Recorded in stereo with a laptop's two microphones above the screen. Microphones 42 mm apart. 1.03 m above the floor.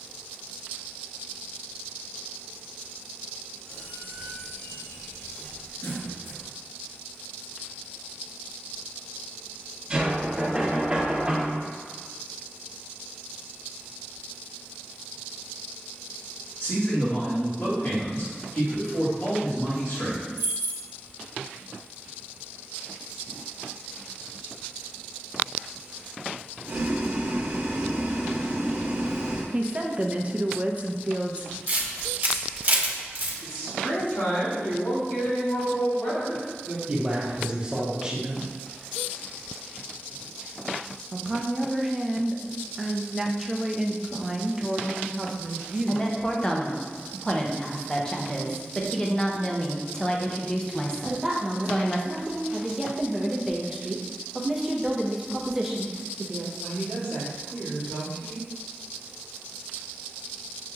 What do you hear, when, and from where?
3.7 s a squeak: 60° left (ahead or behind), 1.3 m
9.9 s knocking: 25° right (ahead or behind), 1.1 m
16.6 s a man speaking: 70° left (ahead or behind), 1.6 m
20.4 s keys jangling: 50° right (ahead or behind), 1.0 m
26.7 s boiling: 65° right (ahead or behind), 0.8 m
29.5 s a woman speaking: 30° right (ahead or behind), 0.6 m
31.7 s a camera shutter: 40° right (ahead or behind), 1.0 m
33.4 s a woman speaking: 65° left (ahead or behind), 1.7 m
36.9 s a man speaking: 25° right (ahead or behind), 0.9 m
41.1 s a woman speaking: 5° right (ahead or behind), 0.7 m
45.9 s a woman speaking: 15° left (ahead or behind), 0.5 m
51.0 s a woman speaking: 10° right (ahead or behind), 0.7 m
56.6 s a woman speaking: 70° left (ahead or behind), 1.8 m